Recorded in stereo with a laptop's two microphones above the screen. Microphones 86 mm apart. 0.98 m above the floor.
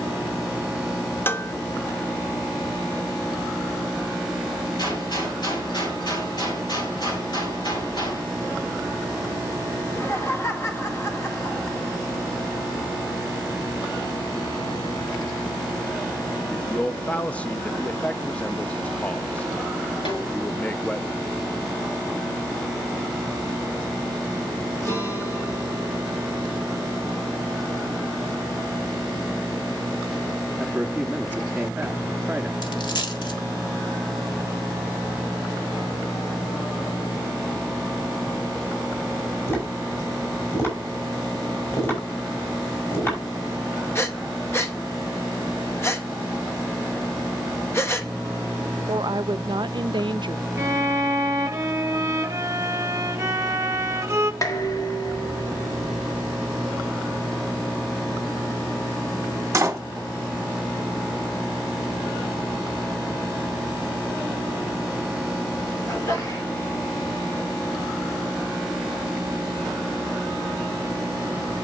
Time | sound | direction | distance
1.3 | dishes clattering | 25° left (ahead or behind) | 0.7 m
4.8 | a gunshot | 55° left (ahead or behind) | 7.5 m
9.8 | laughter | 35° left (ahead or behind) | 1.8 m
16.5 | a man speaking | 15° left (ahead or behind) | 0.9 m
20.1 | a snare drum | 85° left | 6.5 m
24.8 | a guitar | 35° left (ahead or behind) | 3.5 m
30.6 | a man speaking | 15° right (ahead or behind) | 2.5 m
32.6 | a dropped coin | 65° left (ahead or behind) | 1.4 m
39.5 | tapping | 25° left (ahead or behind) | 5.5 m
44.0 | breathing | 30° left (ahead or behind) | 0.8 m
48.9 | a woman speaking | 65° right (ahead or behind) | 0.5 m
50.6 | a violin | 35° right (ahead or behind) | 0.8 m
54.4 | dishes clattering | 40° left (ahead or behind) | 1.4 m
59.5 | a door slam | 35° right (ahead or behind) | 1.1 m
65.9 | a sneeze | 40° left (ahead or behind) | 3.5 m